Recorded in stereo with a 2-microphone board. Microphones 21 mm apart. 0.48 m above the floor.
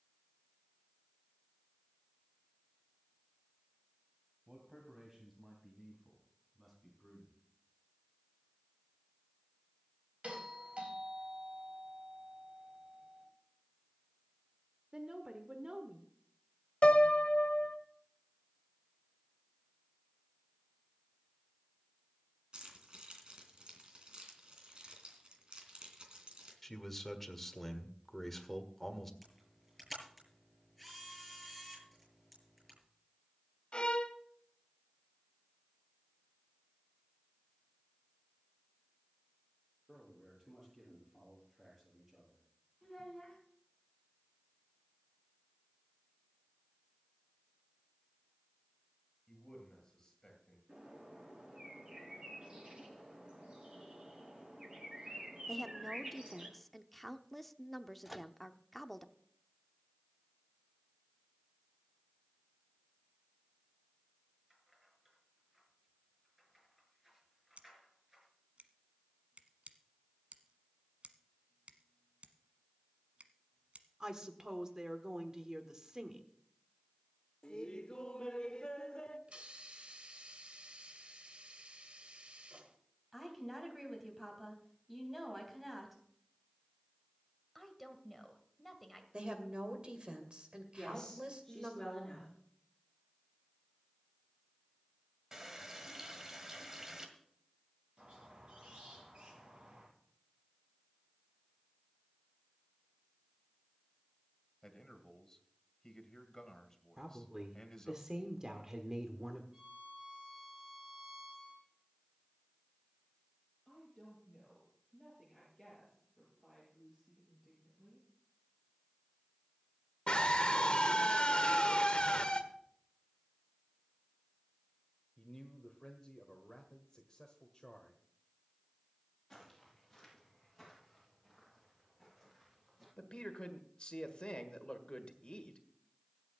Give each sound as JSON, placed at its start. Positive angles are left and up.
{"t": 4.5, "sound": "a man speaking", "side_deg": -30, "distance_m": 2.5}
{"t": 10.2, "sound": "a doorbell", "side_deg": -60, "distance_m": 4.0}
{"t": 14.9, "sound": "a woman speaking", "side_deg": -45, "distance_m": 1.0}
{"t": 16.8, "sound": "a piano", "side_deg": 65, "distance_m": 1.2}
{"t": 22.5, "sound": "keys jangling", "side_deg": -45, "distance_m": 3.0}
{"t": 26.6, "sound": "a man speaking", "side_deg": 10, "distance_m": 1.8}
{"t": 29.2, "sound": "a camera shutter", "side_deg": 5, "distance_m": 8.0}
{"t": 33.7, "sound": "a violin", "side_deg": 55, "distance_m": 0.9}
{"t": 39.9, "sound": "a man speaking", "side_deg": -10, "distance_m": 9.5}
{"t": 42.8, "sound": "a child speaking", "side_deg": -5, "distance_m": 3.0}
{"t": 49.3, "sound": "a man speaking", "side_deg": 25, "distance_m": 7.0}
{"t": 50.7, "sound": "a bird", "side_deg": -50, "distance_m": 7.5}
{"t": 55.5, "sound": "a woman speaking", "side_deg": 5, "distance_m": 0.7}
{"t": 58.0, "sound": "a microwave", "side_deg": -5, "distance_m": 0.5}
{"t": 64.5, "sound": "keys jangling", "side_deg": -20, "distance_m": 5.5}
{"t": 67.6, "sound": "scissors", "side_deg": -80, "distance_m": 1.2}
{"t": 74.0, "sound": "a woman speaking", "side_deg": -30, "distance_m": 1.6}
{"t": 77.4, "sound": "laughter", "side_deg": 40, "distance_m": 1.2}
{"t": 79.3, "sound": "a hiss", "side_deg": -65, "distance_m": 1.4}
{"t": 83.1, "sound": "a woman speaking", "side_deg": -5, "distance_m": 3.5}
{"t": 87.5, "sound": "a woman speaking", "side_deg": 0, "distance_m": 2.0}
{"t": 89.1, "sound": "a woman speaking", "side_deg": -50, "distance_m": 2.0}
{"t": 90.8, "sound": "a woman speaking", "side_deg": 15, "distance_m": 7.5}
{"t": 95.3, "sound": "a running tap", "side_deg": -25, "distance_m": 1.9}
{"t": 98.0, "sound": "a squeak", "side_deg": -50, "distance_m": 6.5}
{"t": 104.6, "sound": "a man speaking", "side_deg": 25, "distance_m": 2.0}
{"t": 107.0, "sound": "a woman speaking", "side_deg": -25, "distance_m": 1.3}
{"t": 109.5, "sound": "a violin", "side_deg": -35, "distance_m": 6.0}
{"t": 113.7, "sound": "a woman speaking", "side_deg": -20, "distance_m": 9.0}
{"t": 120.1, "sound": "a scream", "side_deg": 50, "distance_m": 1.5}
{"t": 125.2, "sound": "a man speaking", "side_deg": 20, "distance_m": 1.4}
{"t": 129.3, "sound": "footsteps", "side_deg": 10, "distance_m": 9.5}
{"t": 133.0, "sound": "a man speaking", "side_deg": 50, "distance_m": 1.6}